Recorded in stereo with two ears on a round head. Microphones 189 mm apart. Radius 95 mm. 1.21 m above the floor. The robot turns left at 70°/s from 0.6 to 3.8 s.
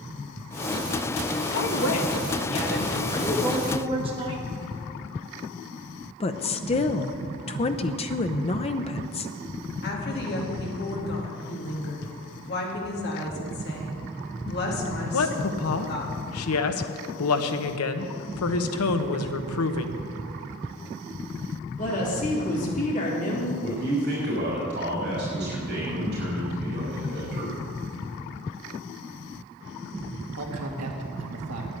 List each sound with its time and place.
1.5 s a woman speaking: 135° left, 1.4 m; by 4.4 s 25° right, 1.4 m
6.2 s a woman speaking: 30° left (ahead or behind), 0.6 m
9.8 s a woman speaking: 50° left (ahead or behind), 2.5 m
15.1 s a woman speaking: 75° left (ahead or behind), 1.1 m
21.8 s a woman speaking: 35° left (ahead or behind), 3 m
23.6 s a man speaking: 40° right (ahead or behind), 4.5 m
30.4 s a man speaking: 80° right, 2 m